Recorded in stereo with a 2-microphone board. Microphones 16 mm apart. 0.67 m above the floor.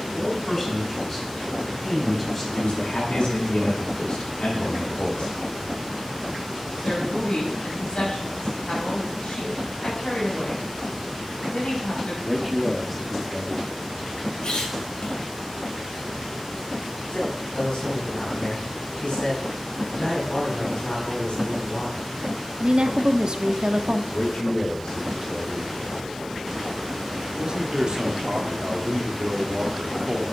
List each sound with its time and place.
0.1 s a man speaking: 5° left (ahead or behind), 4 m
2.5 s a man speaking: 80° left, 6 m
6.8 s a woman speaking: 80° left, 4.5 m
12.2 s a man speaking: 5° left (ahead or behind), 1.2 m
14.4 s a squeak: 55° left (ahead or behind), 2.5 m
17.1 s a man speaking: 65° left (ahead or behind), 5 m
22.6 s a woman speaking: 55° right (ahead or behind), 0.8 m
24.1 s a man speaking: 80° left, 6 m
27.4 s a man speaking: 55° right (ahead or behind), 1.5 m